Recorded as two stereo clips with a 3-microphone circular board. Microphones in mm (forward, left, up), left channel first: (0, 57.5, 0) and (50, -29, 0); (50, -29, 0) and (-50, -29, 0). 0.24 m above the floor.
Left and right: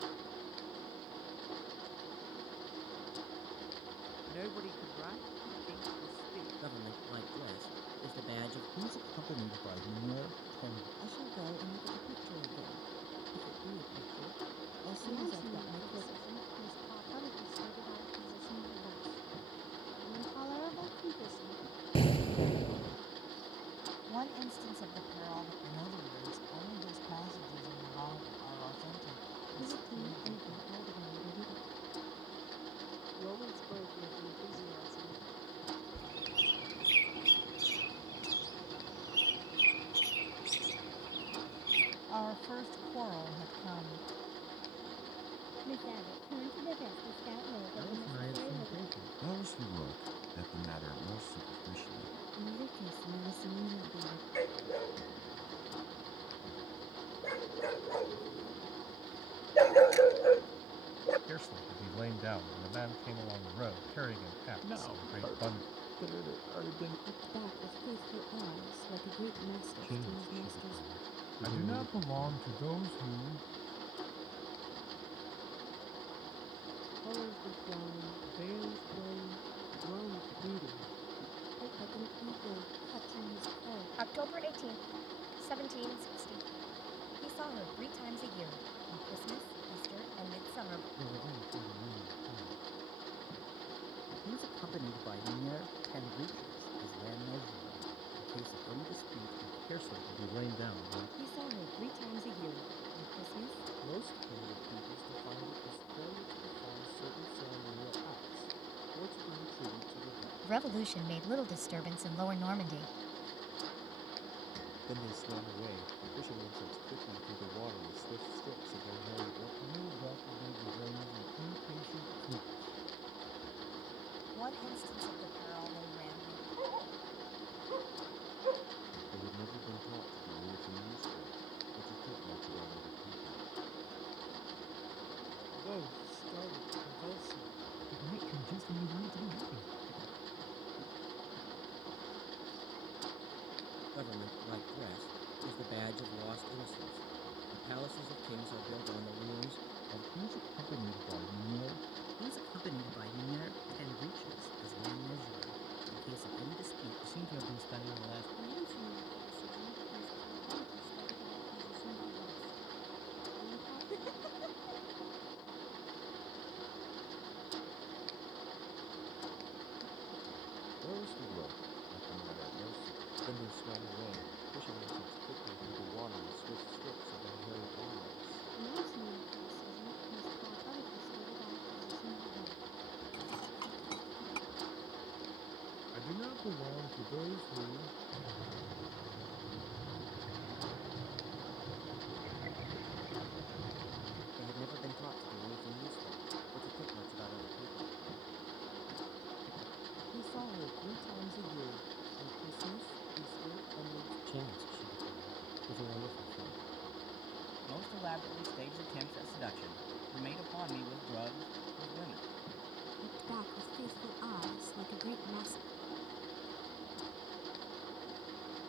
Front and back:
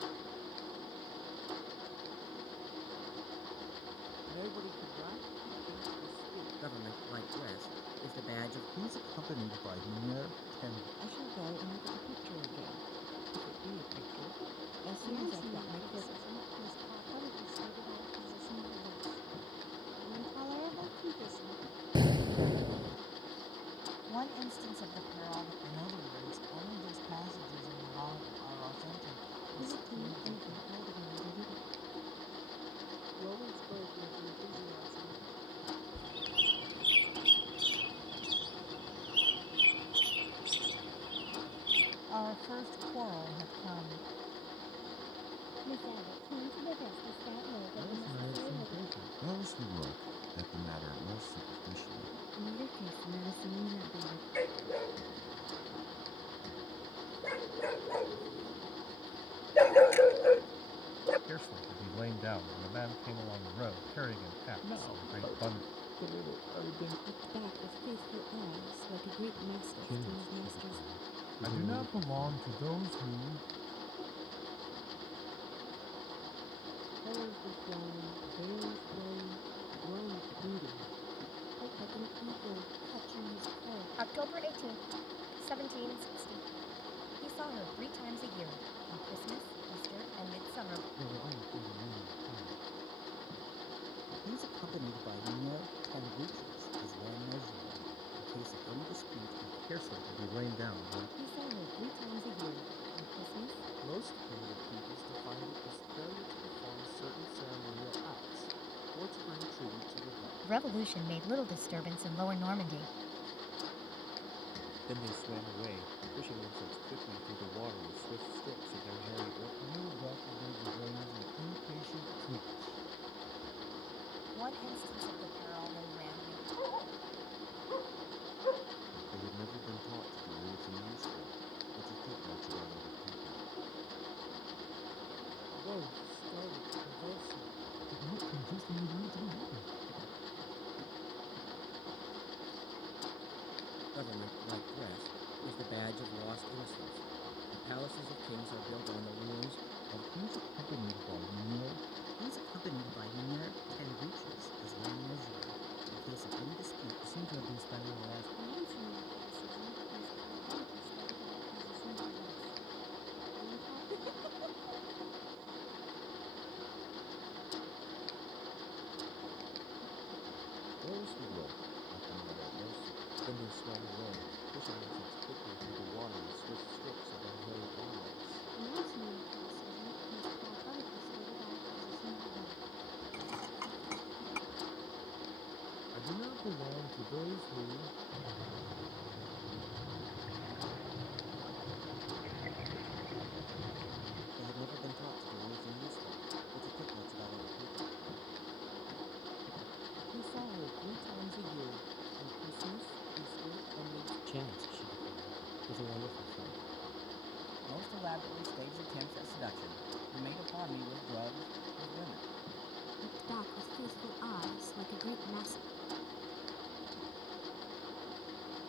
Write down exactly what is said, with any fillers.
Nobody could write. Government, like dress, is the badge of... He's accompanied by no temper. I shall go and look at the picture again. If it be a picture. As soon as I've got my quiver. His papa would be sorted out position of the box. Intolerable condition. One instance of the peril, in other words, only those passages in the Bible are authentic. Is it clear and compelled to be read? Romans spoke with enthusiasm. Our first quarrel had come. Miss Abbott turned to divest the scout logo. That was nice and patient. How was he look at the matter most superficially? In either case, the medicine may not be Scarcely had he lain down when a man came along the road carrying in hats no, and a great bundle. Looked back with faithful eyes, like a great master to his master's. I do not belong to those who... Colors were flowing, veils flowing, drums beating. Like an eagle clutching his prey. October eighteenth, seventeen sixty. He saw her three times a year, on Christmas, Easter, and Midsummer. He's accompanied by near ten reachers, as land measuring, in case of any dispute and scarcely to be lain down. Right? He saw her three times a year, on Christmas. Most primitive peoples defined it as failure to perform certain ceremonial acts, or to bring tribute to the dead. Revolution made little disturbance in Lower Normandy. Then they swam away, pushing themselves quickly through the water with swift strokes of their hairy oar. No welcoming the rains and impatient creatures. One instance of the peril they ran me. They had never been taught to do anything useful, but to think much about other people. Both started convulsing. It might contest and you want to be happy. Government, like dress, is the badge of lost innocence. The palaces of kings are built on the ruins of who's accompanied by near, who's accompanied by near ten reaches, as land measuring, in case of any dispute. You seem to have been spending the last Those who look at the matter most then they swam away, pushing themselves quickly through the water with swift strokes of their hairy arms. I do not belong to those who... They had never been taught to do anything useful, or to think much about other people. He saw her three times a year, on Christmas, Easter, and Midsummer. Chance, she declared, was a wonderful thing. Most elaborately staged attempts at seduction were made upon me with drugs, with women. Looked back with faithful eyes, like a great master.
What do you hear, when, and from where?
4.3 s a woman speaking: 145° right
6.6 s a man speaking: 50° right
8.8 s a man speaking: 115° left
11.0 s a woman speaking: 105° right
15.0 s a woman speaking: 165° left
21.9 s an explosion: 140° left
24.1 s a woman speaking: 35° right
25.6 s a woman speaking: 140° left
29.6 s a woman speaking: 160° left
33.2 s a woman speaking: 150° right
36.0 s a bird: 165° left
42.1 s a woman speaking: 160° right
45.6 s a woman speaking: 15° left
47.8 s a man speaking: 170° right
49.2 s a man speaking: 165° left
52.4 s a woman speaking: 75° right
54.4 s a dog barking: 65° left
61.3 s a man speaking: 40° left
64.6 s a man speaking: 25° left
67.1 s a woman speaking: 165° left
69.8 s a man speaking: 20° left
71.4 s a man speaking: 160° left
77.0 s a woman speaking: 145° right
81.8 s a woman speaking: 175° right
84.0 s a woman speaking: 165° right
87.2 s a woman speaking: 60° left
91.0 s a man speaking: 80° right
94.2 s a man speaking: 165° right
99.7 s a man speaking: 135° left
101.2 s a woman speaking: 150° right
103.8 s a man speaking: 90° left
110.4 s a woman speaking: 135° right
114.9 s a man speaking: 110° right
119.6 s a man speaking: 95° right
124.3 s a woman speaking: 140° left
126.6 s a dog barking: 40° right
129.1 s a man speaking: 90° left
135.6 s a woman speaking: 150° right
137.9 s a man speaking: 35° left
143.9 s a man speaking: 35° right
150.2 s a man speaking: 170° left
152.2 s a man speaking: 55° left
157.0 s a man speaking: 40° left
158.4 s a woman speaking: 150° left
163.9 s a giggle: 175° left
170.8 s a man speaking: 155° right
173.3 s a man speaking: 135° right
178.6 s a woman speaking: 65° left
183.1 s dishes clattering: 125° left
185.9 s a man speaking: 45° left
188.1 s breathing: 115° right
194.4 s a man speaking: 165° right
200.1 s a woman speaking: 175° left
204.3 s a man speaking: 95° right
207.7 s a man speaking: 165° right
213.0 s a woman speaking: 40° right